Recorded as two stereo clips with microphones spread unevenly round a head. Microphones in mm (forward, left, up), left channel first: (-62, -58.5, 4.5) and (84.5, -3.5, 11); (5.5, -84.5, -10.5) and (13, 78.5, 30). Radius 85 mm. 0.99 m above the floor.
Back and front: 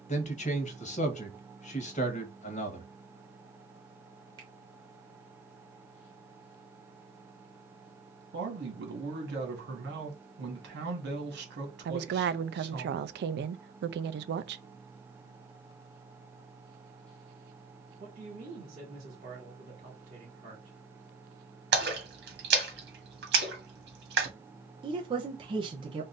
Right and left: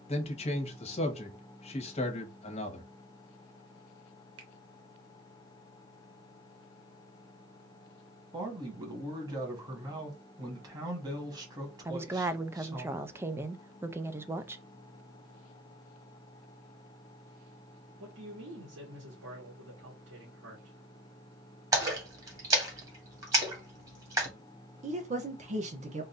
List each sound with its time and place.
0.1 s a man speaking: 130° right, 1.3 m
4.4 s a finger snap: 90° left, 1.4 m
8.3 s a man speaking: 15° left, 1.8 m
11.8 s a woman speaking: 5° left, 0.5 m
18.0 s a man speaking: 75° left, 1.7 m
21.7 s a splash: 15° left, 1.6 m
24.8 s a woman speaking: 55° left, 0.8 m